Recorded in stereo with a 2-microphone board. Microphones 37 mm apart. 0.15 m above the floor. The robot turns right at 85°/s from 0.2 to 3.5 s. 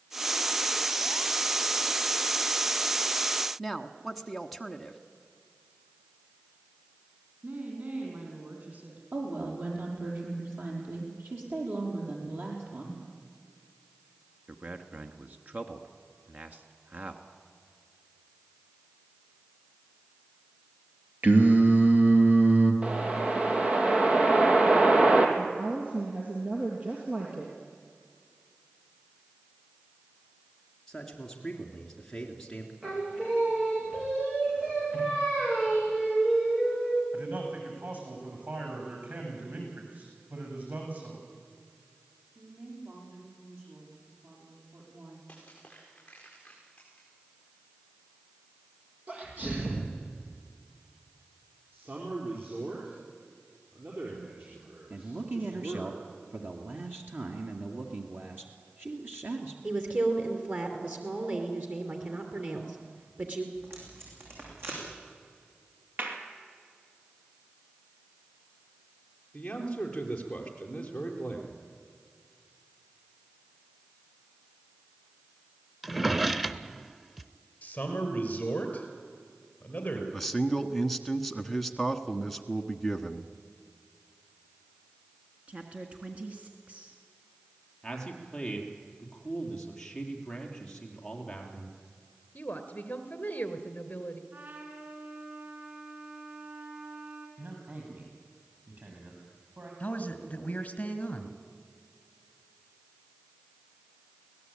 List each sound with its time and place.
3.6 s a woman speaking: centre (ahead or behind), 1.1 m
7.4 s a woman speaking: 50° right (ahead or behind), 5.5 m
9.1 s a woman speaking: 75° right (ahead or behind), 5.5 m
14.5 s a man speaking: 50° right (ahead or behind), 1.7 m
21.2 s singing: 50° right (ahead or behind), 2.5 m
22.8 s a whoosh: 30° right (ahead or behind), 3 m
25.4 s a woman speaking: 40° right (ahead or behind), 3 m
30.9 s a man speaking: 10° left (ahead or behind), 2.5 m
32.8 s singing: 25° right (ahead or behind), 5.5 m
37.1 s a man speaking: 60° right (ahead or behind), 7.5 m
42.4 s a woman speaking: 80° right, 9.5 m
45.3 s crushing: 25° left (ahead or behind), 7.5 m
49.1 s a sneeze: 40° right (ahead or behind), 5.5 m
51.7 s a man speaking: 70° right (ahead or behind), 4.5 m
54.9 s a man speaking: 60° right (ahead or behind), 2 m
59.6 s a woman speaking: 55° right (ahead or behind), 3 m
63.5 s tape being pulled: 80° right, 7.5 m
66.0 s a clap: 65° right (ahead or behind), 2.5 m
69.3 s a man speaking: 25° left (ahead or behind), 3.5 m
75.8 s a drawer: 5° right (ahead or behind), 0.7 m
77.6 s a man speaking: 35° left (ahead or behind), 3 m
80.1 s a man speaking: centre (ahead or behind), 1.2 m
85.5 s a woman speaking: 35° right (ahead or behind), 1.6 m
87.8 s a man speaking: 10° left (ahead or behind), 3.5 m
92.3 s a woman speaking: 40° left (ahead or behind), 2 m
94.3 s a trumpet: 55° right (ahead or behind), 7.5 m
97.4 s a man speaking: 55° right (ahead or behind), 6.5 m
99.8 s a man speaking: 35° left (ahead or behind), 2 m